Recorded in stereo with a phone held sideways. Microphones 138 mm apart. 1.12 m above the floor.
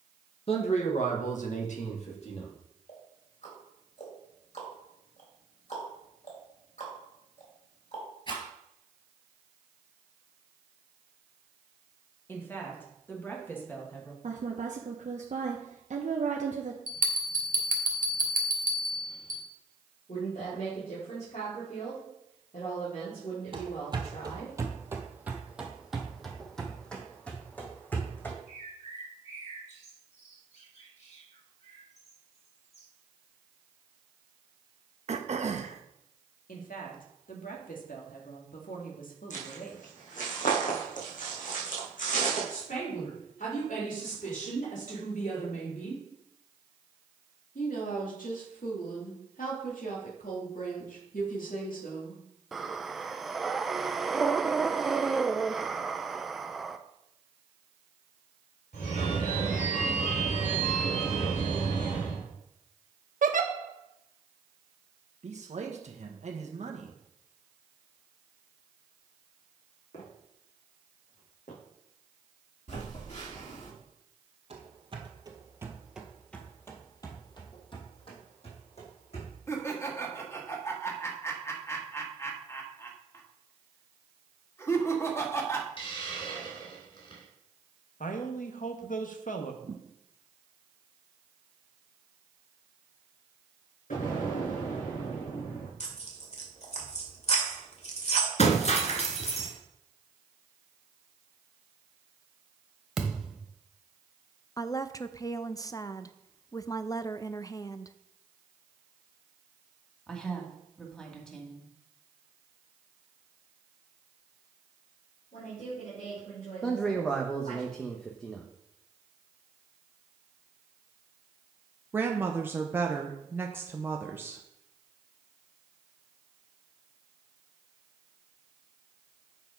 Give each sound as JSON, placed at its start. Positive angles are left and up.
{"t": 0.5, "sound": "a man speaking", "side_deg": 45, "distance_m": 1.3}
{"t": 2.9, "sound": "ticking", "side_deg": 60, "distance_m": 3.0}
{"t": 8.3, "sound": "a rattle", "side_deg": 40, "distance_m": 3.5}
{"t": 12.3, "sound": "a woman speaking", "side_deg": 15, "distance_m": 1.9}
{"t": 14.2, "sound": "a woman speaking", "side_deg": -60, "distance_m": 0.8}
{"t": 16.9, "sound": "a bell", "side_deg": -80, "distance_m": 1.8}
{"t": 20.1, "sound": "a woman speaking", "side_deg": 70, "distance_m": 3.0}
{"t": 23.5, "sound": "running footsteps", "side_deg": -35, "distance_m": 1.4}
{"t": 28.5, "sound": "a bird", "side_deg": 55, "distance_m": 2.5}
{"t": 35.1, "sound": "throat clearing", "side_deg": -55, "distance_m": 0.8}
{"t": 36.5, "sound": "a woman speaking", "side_deg": 85, "distance_m": 1.8}
{"t": 39.3, "sound": "footsteps", "side_deg": 65, "distance_m": 3.0}
{"t": 42.5, "sound": "a woman speaking", "side_deg": 70, "distance_m": 3.5}
{"t": 47.5, "sound": "a woman speaking", "side_deg": 80, "distance_m": 2.5}
{"t": 52.5, "sound": "breathing", "side_deg": 0, "distance_m": 0.5}
{"t": 58.7, "sound": "a phone ringing", "side_deg": 70, "distance_m": 3.5}
{"t": 63.2, "sound": "a giggle", "side_deg": -75, "distance_m": 1.0}
{"t": 65.2, "sound": "a man speaking", "side_deg": -55, "distance_m": 1.4}
{"t": 69.9, "sound": "footsteps", "side_deg": 60, "distance_m": 2.5}
{"t": 72.7, "sound": "a phone buzzing", "side_deg": 60, "distance_m": 3.5}
{"t": 74.5, "sound": "running footsteps", "side_deg": -50, "distance_m": 1.8}
{"t": 79.5, "sound": "laughter", "side_deg": 20, "distance_m": 1.6}
{"t": 85.8, "sound": "a hiss", "side_deg": 40, "distance_m": 3.5}
{"t": 88.0, "sound": "a man speaking", "side_deg": 75, "distance_m": 1.1}
{"t": 89.6, "sound": "a thud", "side_deg": -60, "distance_m": 1.8}
{"t": 93.9, "sound": "an explosion", "side_deg": 80, "distance_m": 4.5}
{"t": 95.8, "sound": "tearing paper", "side_deg": 50, "distance_m": 1.8}
{"t": 98.4, "sound": "breaking glass", "side_deg": 55, "distance_m": 1.7}
{"t": 103.0, "sound": "a thud", "side_deg": -5, "distance_m": 1.2}
{"t": 104.6, "sound": "a woman speaking", "side_deg": 25, "distance_m": 0.5}
{"t": 110.1, "sound": "a woman speaking", "side_deg": 5, "distance_m": 2.0}
{"t": 115.3, "sound": "a woman speaking", "side_deg": 80, "distance_m": 4.0}
{"t": 116.6, "sound": "a man speaking", "side_deg": 5, "distance_m": 0.8}
{"t": 121.9, "sound": "a woman speaking", "side_deg": -15, "distance_m": 0.7}